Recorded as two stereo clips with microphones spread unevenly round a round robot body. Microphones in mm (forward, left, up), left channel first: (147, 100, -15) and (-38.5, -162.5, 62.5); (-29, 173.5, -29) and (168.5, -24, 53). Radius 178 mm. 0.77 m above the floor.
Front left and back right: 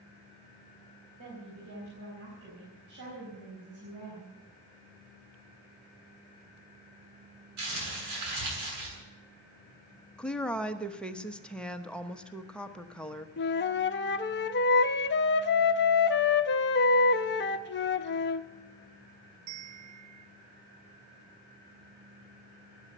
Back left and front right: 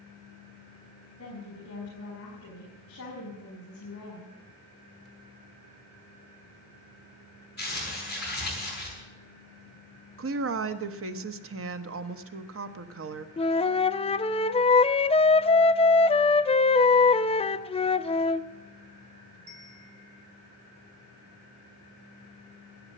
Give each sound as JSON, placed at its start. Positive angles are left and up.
{"t": 1.2, "sound": "a woman speaking", "azimuth_deg": -170, "distance_m": 4.5}
{"t": 7.6, "sound": "crumpling", "azimuth_deg": -130, "distance_m": 9.0}
{"t": 10.2, "sound": "a woman speaking", "azimuth_deg": -10, "distance_m": 1.0}
{"t": 13.4, "sound": "a flute", "azimuth_deg": 85, "distance_m": 0.7}
{"t": 19.5, "sound": "a bell", "azimuth_deg": -125, "distance_m": 1.0}